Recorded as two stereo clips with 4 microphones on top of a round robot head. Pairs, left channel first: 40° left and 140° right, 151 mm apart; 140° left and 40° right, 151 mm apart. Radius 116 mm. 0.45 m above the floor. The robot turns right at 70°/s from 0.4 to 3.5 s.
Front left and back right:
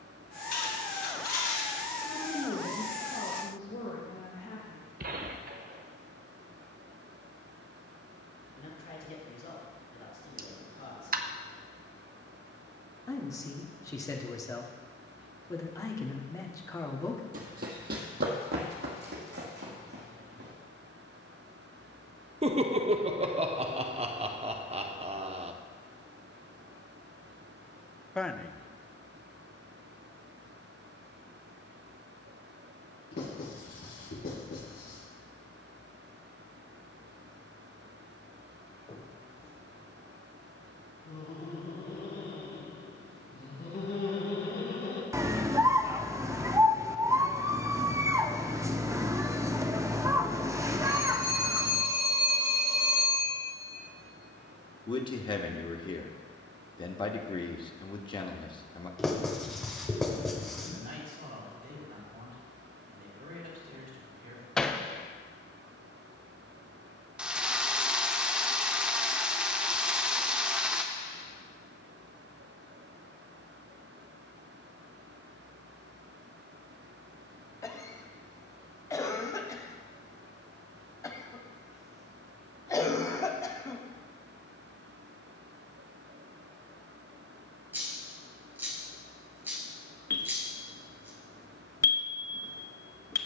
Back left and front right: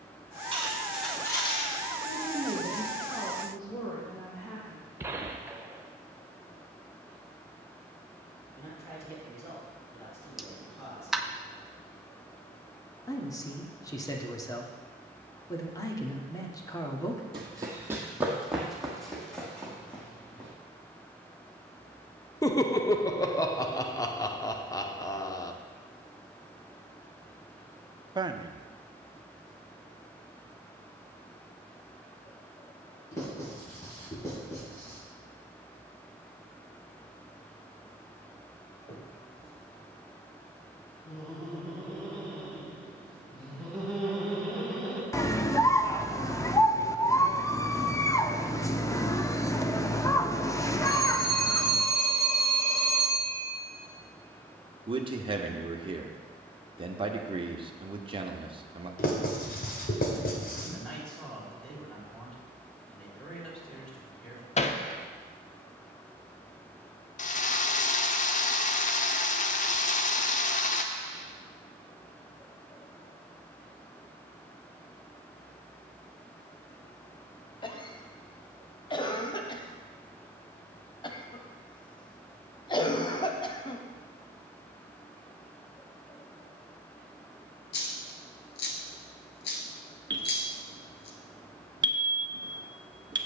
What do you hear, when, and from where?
0.5 s cutlery clinking: 15° left, 2.5 m; by 1.7 s 95° left, 2.5 m
2.0 s a woman speaking: 35° right, 2.5 m; by 4.9 s 65° left, 2.5 m
5.0 s a gunshot: 115° right, 0.8 m
8.6 s a man speaking: 65° left, 4.5 m
10.4 s a pop: 130° right, 0.7 m
13.1 s a man speaking: 90° left, 1.4 m
17.3 s running footsteps: 105° right, 1.1 m; by 20.5 s 140° right, 2.5 m
22.4 s laughter: 165° right, 0.9 m
28.1 s a man speaking: 35° right, 0.7 m
33.1 s writing: 70° left, 4.5 m
38.9 s a finger snap: 90° left, 3 m
41.0 s laughter: 50° left, 3 m
45.1 s a scream: straight behind, 0.8 m
50.9 s a phone ringing: 155° right, 4 m
54.9 s a man speaking: 5° right, 1.2 m
59.0 s writing: 130° left, 1.7 m
60.6 s a man speaking: 140° right, 3 m
64.6 s hammering: 125° left, 0.9 m
67.2 s a drill: 140° left, 0.9 m
77.6 s a cough: 100° left, 1.1 m
87.7 s a dropped coin: 145° left, 1.3 m
90.1 s a bell: 15° right, 1.0 m